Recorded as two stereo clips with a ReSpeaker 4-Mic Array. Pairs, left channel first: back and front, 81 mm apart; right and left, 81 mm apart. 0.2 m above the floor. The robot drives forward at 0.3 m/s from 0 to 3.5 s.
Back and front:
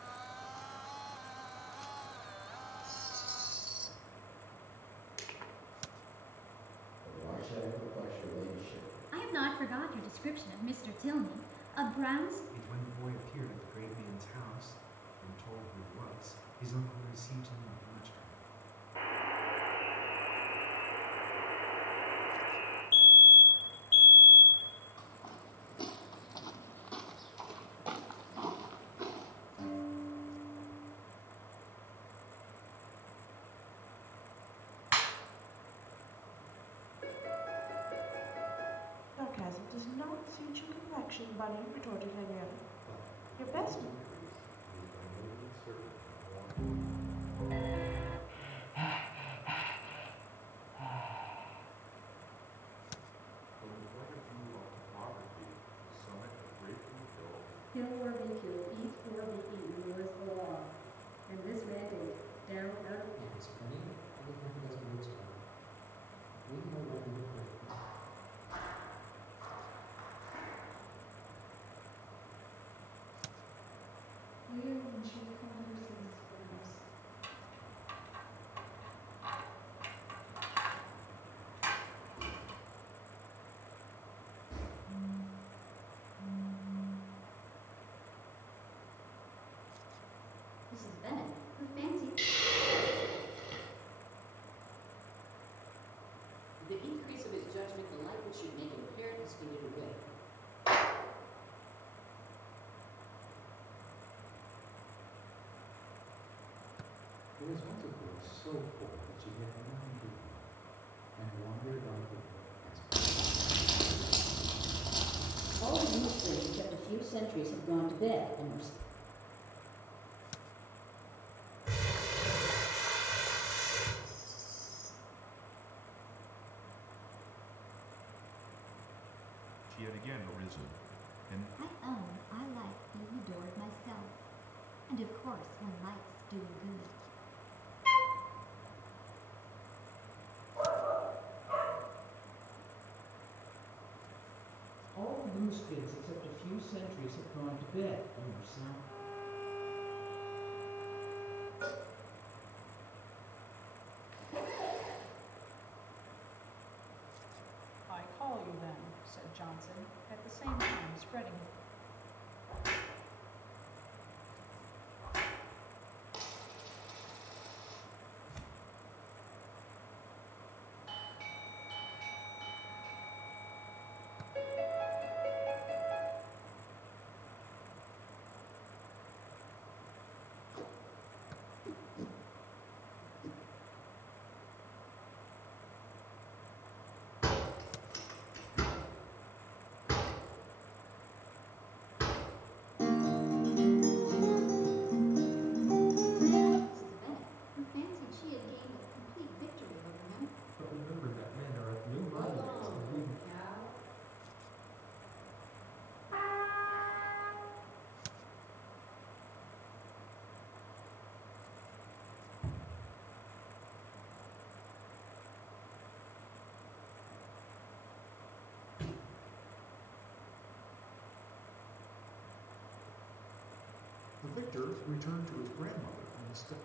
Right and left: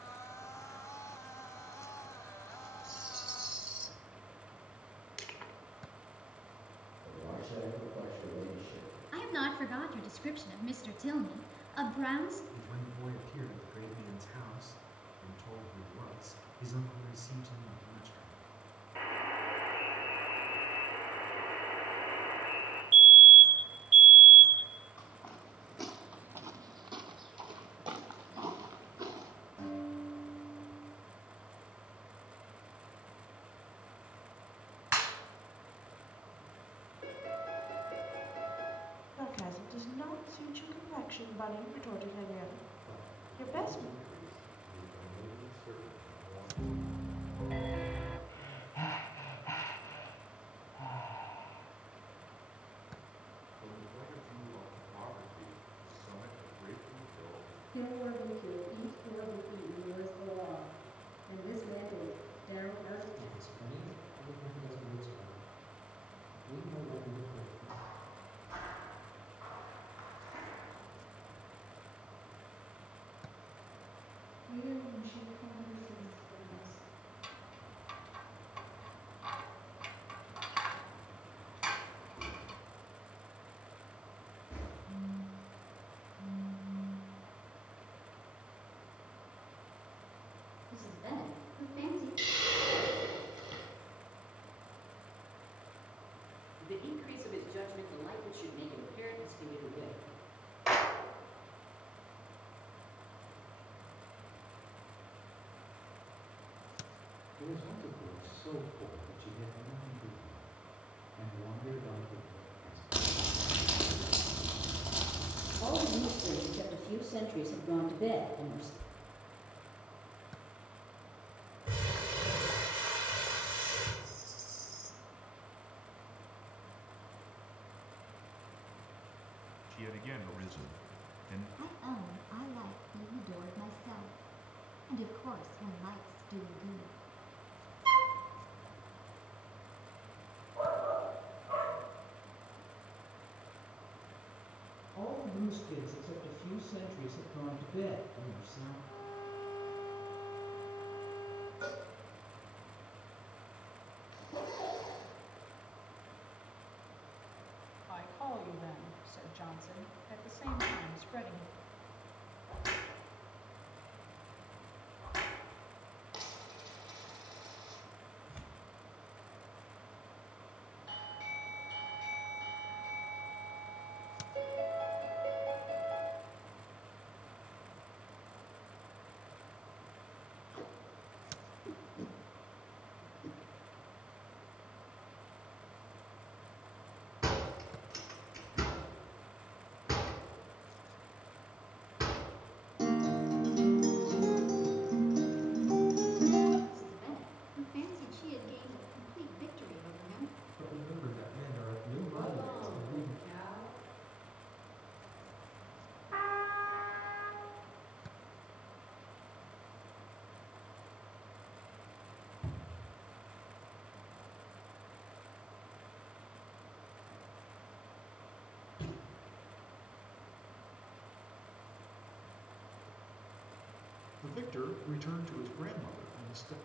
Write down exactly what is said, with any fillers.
I have not forgot your description of Mister Tilney. A brown. When the boy appeared at the great man's house and told who he was, his uncle received him with much kindness. Sarcasm does not suit your complexion, Bunny, retorted Henrietta. Your best. Him working to eat or be eaten was the law, and this mandate, down earth. Yes, Bunny, I have nothing else to words about. We no longer look like people. Leah, when she recovered her things, perhaps. Missus Bennet, who fancy? The increase of his judgment, the like which should make him prepared to speak every way. There was once a girl so poor that she had nothing to eat, and wandered about the world as all the ministers except a few sentries had gone to bed and were. She had again arisen, and I own I like being adored myself, and of course one likes doing good. All the moose kids except a few sentries had gone to bed and were sound. I call you then, said Johnson, at the same time spreading his. The victor returned to his grandmother and the step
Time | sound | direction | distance
2.8 | a rattle | 20° left | 0.6 m
5.2 | crushing | 170° right | 1.3 m
7.0 | a man speaking | 95° left | 4.5 m
9.1 | a woman speaking | 5° right | 1.0 m
12.5 | a man speaking | 105° left | 2 m
18.9 | a buzzer | 140° left | 4.5 m
22.9 | a fire alarm | 100° left | 2.5 m
25.0 | footsteps | 160° right | 1.2 m
29.6 | a guitar | 145° left | 3 m
34.9 | a clap | 55° left | 1.0 m
37.0 | a piano | 115° left | 1.5 m
39.2 | a woman speaking | 145° right | 1.2 m
42.9 | a man speaking | 115° left | 5 m
46.6 | a piano | 50° left | 1.1 m
48.3 | breathing | 120° right | 1.2 m
53.6 | a man speaking | 105° left | 2 m
57.7 | a woman speaking | 130° right | 2.5 m
63.2 | a man speaking | 135° left | 5 m
67.7 | footsteps | 145° left | 4 m
74.5 | a woman speaking | 145° left | 4 m
77.2 | scissors | 30° left | 0.9 m
82.2 | knocking | 160° left | 3 m
84.9 | a phone buzzing | 80° left | 4.5 m
90.7 | a woman speaking | 95° left | 3.5 m
92.2 | a hiss | 110° left | 4 m
96.6 | a man speaking | 160° left | 3.5 m
100.7 | a clap | straight behind | 3.5 m
107.4 | a man speaking | 155° left | 5 m
112.9 | crumpling | 165° left | 1.8 m
115.6 | a woman speaking | 170° left | 4 m
118.8 | a whoosh | 160° left | 1.3 m
121.7 | crumpling | 85° left | 3 m
124.0 | a rattle | 60° left | 1.2 m
129.7 | a man speaking | 30° left | 1.0 m
131.6 | a woman speaking | 50° left | 1.4 m
137.8 | a flute | 105° left | 0.7 m
140.6 | a shout | 90° left | 5 m
144.9 | a woman speaking | 135° right | 1.5 m
148.9 | a violin | 110° right | 0.5 m
151.6 | a cowbell | 65° left | 2.5 m
154.1 | a zipper | 115° right | 1.3 m
157.9 | a woman speaking | 135° right | 1.1 m
160.5 | a crack | 120° left | 5 m
166.1 | a dropped coin | 110° left | 3 m
168.3 | tearing paper | 105° left | 1.2 m
170.9 | a doorbell | 95° left | 2.5 m
174.3 | a piano | 75° left | 1.6 m
180.5 | tape being pulled | 160° right | 1.1 m
187.2 | a door slam | 125° left | 2 m
192.8 | a guitar | 115° left | 1.6 m
196.7 | a woman speaking | 175° right | 2 m
200.6 | a man speaking | 70° left | 2.5 m
202.1 | a woman speaking | 160° left | 5 m
206.1 | a trumpet | 150° left | 3 m
212.4 | a cupboard door | 175° left | 0.8 m
218.8 | a thud | 115° right | 2.5 m
224.2 | a man speaking | 175° right | 1.3 m